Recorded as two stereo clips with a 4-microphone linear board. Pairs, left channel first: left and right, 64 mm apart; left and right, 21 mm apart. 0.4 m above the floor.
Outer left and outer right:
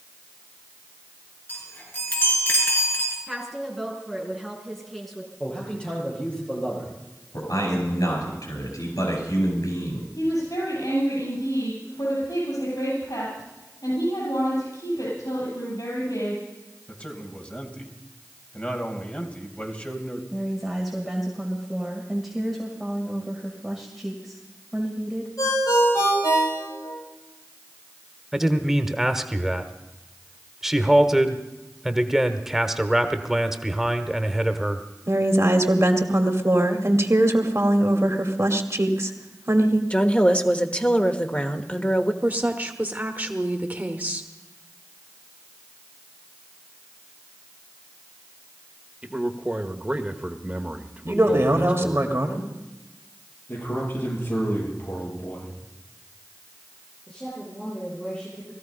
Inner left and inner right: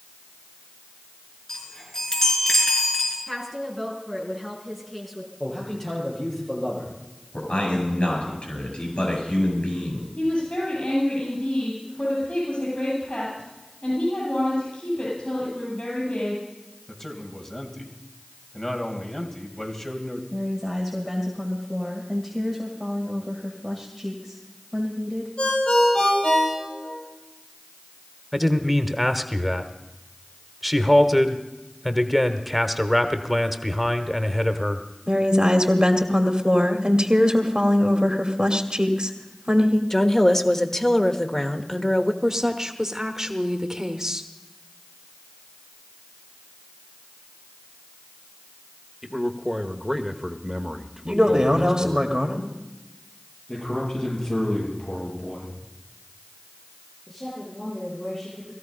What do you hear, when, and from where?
1.5 s a chime: 35° left (ahead or behind), 5 m
3.3 s a woman speaking: 5° left (ahead or behind), 5 m
5.4 s a man speaking: 15° left (ahead or behind), 8 m
7.3 s a man speaking: 80° left, 7.5 m
10.2 s a woman speaking: 85° left, 8 m
16.9 s a man speaking: 20° left (ahead or behind), 2.5 m
20.3 s a woman speaking: centre (ahead or behind), 2.5 m
25.4 s a ringtone: 85° left, 9 m
28.3 s a man speaking: 5° right (ahead or behind), 1.1 m
35.1 s a woman speaking: 50° right (ahead or behind), 1.7 m
39.9 s a woman speaking: 20° left (ahead or behind), 1.2 m
42.2 s a woman speaking: 25° right (ahead or behind), 1.1 m
49.0 s a man speaking: 20° right (ahead or behind), 1.2 m
51.0 s a man speaking: 45° right (ahead or behind), 1.9 m
53.5 s a man speaking: 40° left (ahead or behind), 8 m
57.1 s a woman speaking: 20° left (ahead or behind), 9 m